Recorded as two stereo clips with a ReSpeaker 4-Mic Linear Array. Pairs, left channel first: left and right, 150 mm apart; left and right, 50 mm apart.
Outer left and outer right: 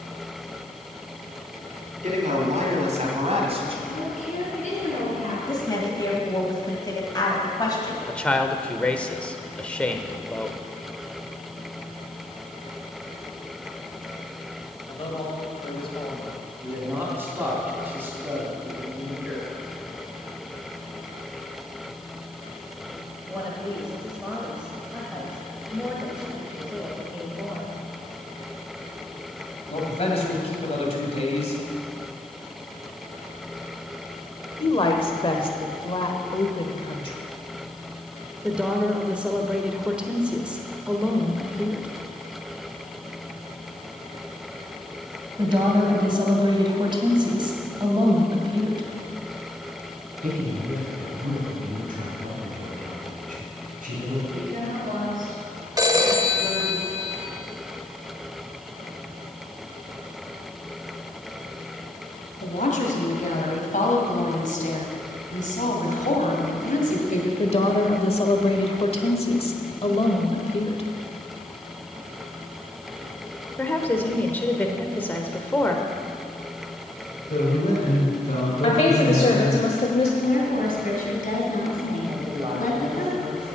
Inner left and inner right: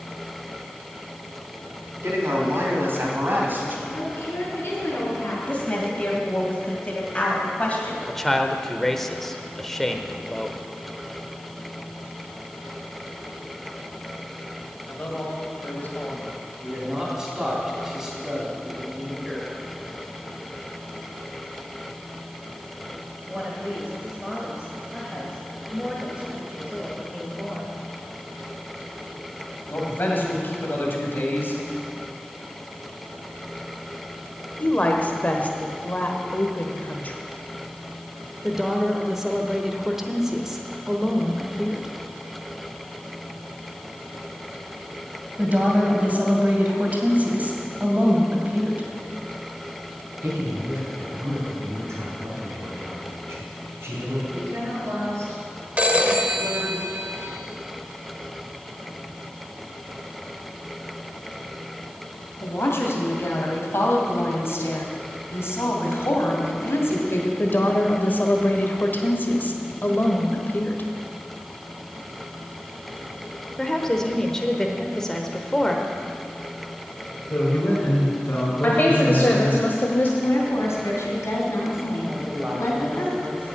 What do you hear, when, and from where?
2.0 s a man speaking: 60° right (ahead or behind), 3 m; by 3.8 s 40° right (ahead or behind), 2.5 m
3.9 s a woman speaking: 50° left (ahead or behind), 4.5 m
5.5 s a woman speaking: 25° left (ahead or behind), 2 m
8.1 s a man speaking: 5° left (ahead or behind), 0.8 m
14.9 s a man speaking: 35° left (ahead or behind), 2 m
16.6 s a man speaking: 15° right (ahead or behind), 3.5 m
23.3 s a woman speaking: 10° right (ahead or behind), 1.9 m
29.7 s a man speaking: 45° left (ahead or behind), 2.5 m
34.6 s a woman speaking: 35° left (ahead or behind), 1.2 m
38.4 s a woman speaking: 10° right (ahead or behind), 0.9 m
45.4 s a woman speaking: 35° right (ahead or behind), 2.5 m
50.2 s a man speaking: 65° right (ahead or behind), 4 m
54.3 s a woman speaking: 60° right (ahead or behind), 5 m
55.8 s a phone ringing: 25° right (ahead or behind), 1.0 m
62.4 s a woman speaking: 60° left (ahead or behind), 2.5 m
67.4 s a woman speaking: 40° left (ahead or behind), 1.4 m
73.6 s a woman speaking: 10° left (ahead or behind), 1.1 m
77.3 s a man speaking: 50° left (ahead or behind), 5 m
78.6 s a woman speaking: 45° left (ahead or behind), 1.2 m
80.2 s a woman speaking: 70° left (ahead or behind), 3 m
82.1 s a woman speaking: 35° right (ahead or behind), 1.4 m